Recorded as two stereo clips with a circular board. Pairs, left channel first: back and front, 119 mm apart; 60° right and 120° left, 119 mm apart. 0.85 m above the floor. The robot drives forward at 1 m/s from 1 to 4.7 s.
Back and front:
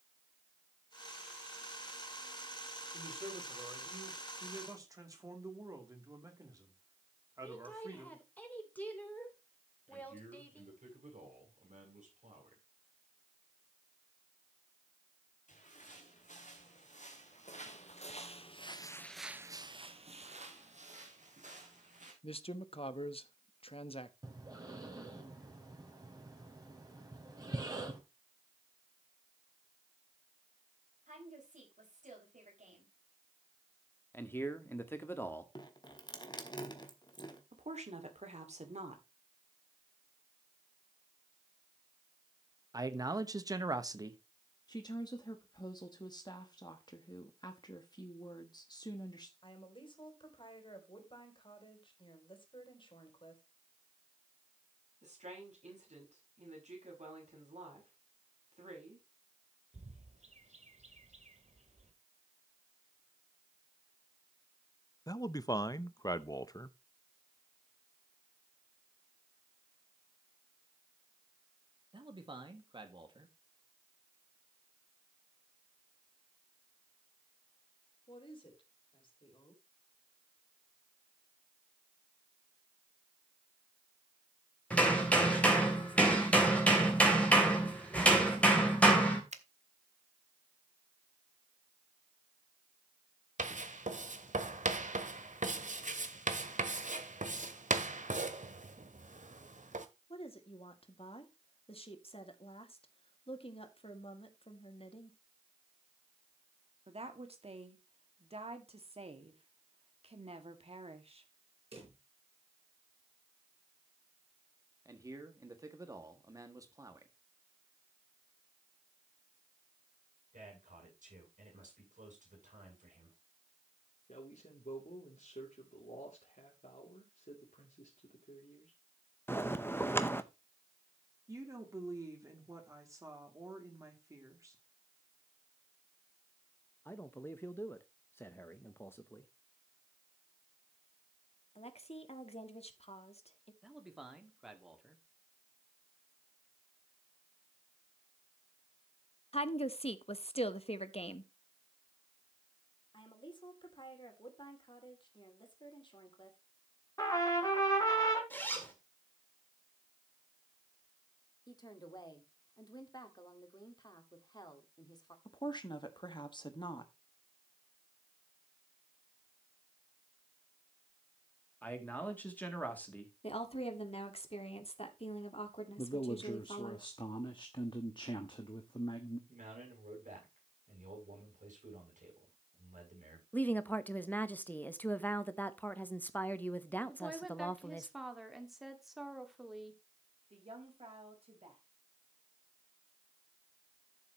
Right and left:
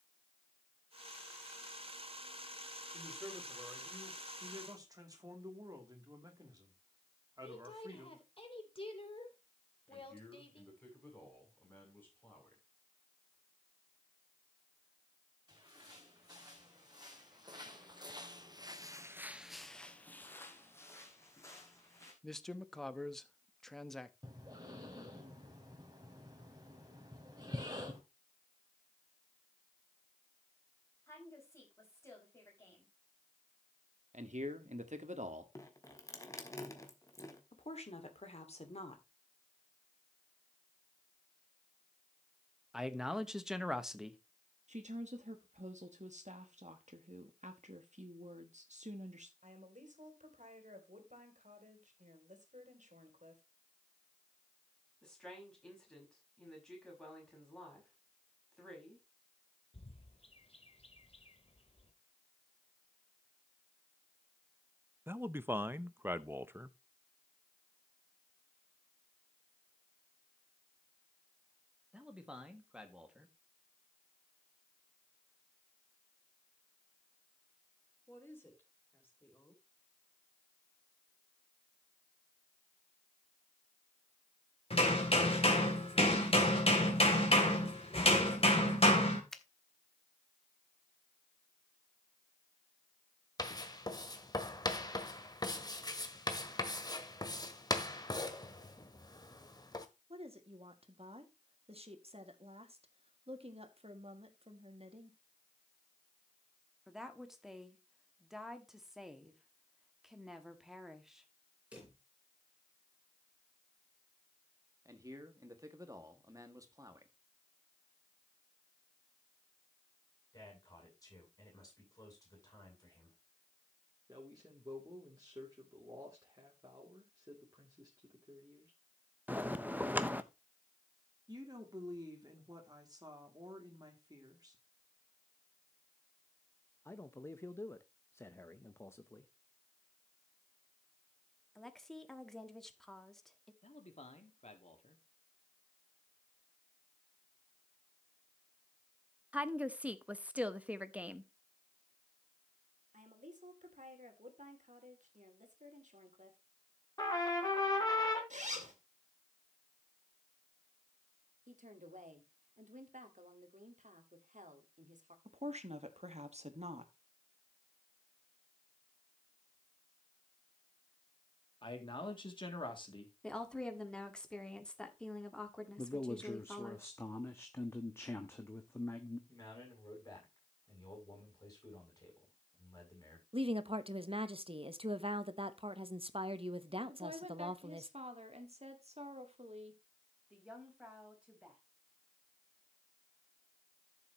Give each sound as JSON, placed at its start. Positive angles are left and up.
{"t": 2.9, "sound": "a man speaking", "azimuth_deg": 35, "distance_m": 3.5}
{"t": 7.4, "sound": "a woman speaking", "azimuth_deg": -105, "distance_m": 3.0}
{"t": 9.9, "sound": "a man speaking", "azimuth_deg": 15, "distance_m": 7.5}
{"t": 15.5, "sound": "footsteps", "azimuth_deg": 180, "distance_m": 4.5}
{"t": 22.2, "sound": "a man speaking", "azimuth_deg": -145, "distance_m": 0.9}
{"t": 24.2, "sound": "breathing", "azimuth_deg": 60, "distance_m": 2.5}
{"t": 31.1, "sound": "a woman speaking", "azimuth_deg": 10, "distance_m": 5.5}
{"t": 34.1, "sound": "a man speaking", "azimuth_deg": 110, "distance_m": 1.5}
{"t": 35.5, "sound": "dripping", "azimuth_deg": -125, "distance_m": 1.5}
{"t": 37.5, "sound": "a woman speaking", "azimuth_deg": -25, "distance_m": 2.0}
{"t": 42.7, "sound": "a man speaking", "azimuth_deg": 40, "distance_m": 1.0}
{"t": 44.7, "sound": "a woman speaking", "azimuth_deg": 125, "distance_m": 1.1}
{"t": 49.4, "sound": "a woman speaking", "azimuth_deg": 130, "distance_m": 3.0}
{"t": 55.0, "sound": "a woman speaking", "azimuth_deg": 25, "distance_m": 5.5}
{"t": 59.7, "sound": "a bird", "azimuth_deg": -25, "distance_m": 1.2}
{"t": 65.1, "sound": "a man speaking", "azimuth_deg": 170, "distance_m": 0.6}
{"t": 71.9, "sound": "a man speaking", "azimuth_deg": 40, "distance_m": 1.6}
{"t": 78.1, "sound": "a woman speaking", "azimuth_deg": -130, "distance_m": 4.0}
{"t": 84.7, "sound": "hammering", "azimuth_deg": -100, "distance_m": 3.0}
{"t": 89.3, "sound": "a finger snap", "azimuth_deg": 25, "distance_m": 1.2}
{"t": 93.4, "sound": "writing", "azimuth_deg": 0, "distance_m": 1.4}
{"t": 100.1, "sound": "a woman speaking", "azimuth_deg": 150, "distance_m": 1.8}
{"t": 106.9, "sound": "a woman speaking", "azimuth_deg": 35, "distance_m": 1.8}
{"t": 111.7, "sound": "a drawer", "azimuth_deg": 40, "distance_m": 6.0}
{"t": 114.8, "sound": "a man speaking", "azimuth_deg": 60, "distance_m": 1.8}
{"t": 120.3, "sound": "a man speaking", "azimuth_deg": 5, "distance_m": 8.0}
{"t": 124.1, "sound": "a man speaking", "azimuth_deg": 180, "distance_m": 2.5}
{"t": 129.3, "sound": "a bell", "azimuth_deg": 160, "distance_m": 0.8}
{"t": 131.3, "sound": "a woman speaking", "azimuth_deg": 65, "distance_m": 2.5}
{"t": 136.8, "sound": "a man speaking", "azimuth_deg": -120, "distance_m": 0.7}
{"t": 141.6, "sound": "a woman speaking", "azimuth_deg": -145, "distance_m": 1.3}
{"t": 143.6, "sound": "a man speaking", "azimuth_deg": -85, "distance_m": 1.8}
{"t": 149.3, "sound": "a woman speaking", "azimuth_deg": -165, "distance_m": 0.9}
{"t": 152.9, "sound": "a woman speaking", "azimuth_deg": 130, "distance_m": 2.5}
{"t": 157.0, "sound": "a trumpet", "azimuth_deg": -115, "distance_m": 3.0}
{"t": 158.3, "sound": "a zipper", "azimuth_deg": 105, "distance_m": 3.0}
{"t": 161.5, "sound": "a woman speaking", "azimuth_deg": 125, "distance_m": 1.7}
{"t": 165.2, "sound": "a woman speaking", "azimuth_deg": 130, "distance_m": 1.3}
{"t": 171.6, "sound": "a man speaking", "azimuth_deg": -105, "distance_m": 2.0}
{"t": 173.2, "sound": "a woman speaking", "azimuth_deg": -140, "distance_m": 1.7}
{"t": 175.8, "sound": "a man speaking", "azimuth_deg": -130, "distance_m": 1.1}
{"t": 179.3, "sound": "a man speaking", "azimuth_deg": 5, "distance_m": 7.5}
{"t": 183.3, "sound": "a woman speaking", "azimuth_deg": 110, "distance_m": 0.9}
{"t": 186.9, "sound": "a woman speaking", "azimuth_deg": 90, "distance_m": 1.9}
{"t": 190.3, "sound": "a woman speaking", "azimuth_deg": 40, "distance_m": 4.5}